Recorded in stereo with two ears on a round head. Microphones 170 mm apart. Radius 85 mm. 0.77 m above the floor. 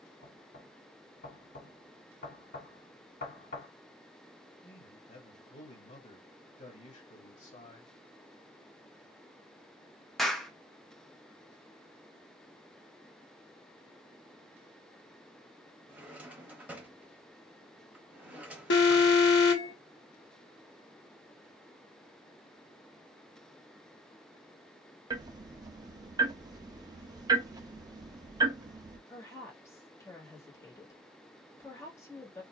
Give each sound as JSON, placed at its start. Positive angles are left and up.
{"t": 0.2, "sound": "knocking", "side_deg": 45, "distance_m": 1.8}
{"t": 4.6, "sound": "a man speaking", "side_deg": 35, "distance_m": 1.7}
{"t": 10.2, "sound": "a clap", "side_deg": 0, "distance_m": 0.6}
{"t": 15.9, "sound": "a drawer", "side_deg": -10, "distance_m": 0.9}
{"t": 18.7, "sound": "an alarm", "side_deg": 60, "distance_m": 1.1}
{"t": 25.1, "sound": "ticking", "side_deg": -20, "distance_m": 0.5}
{"t": 29.1, "sound": "a woman speaking", "side_deg": 15, "distance_m": 1.4}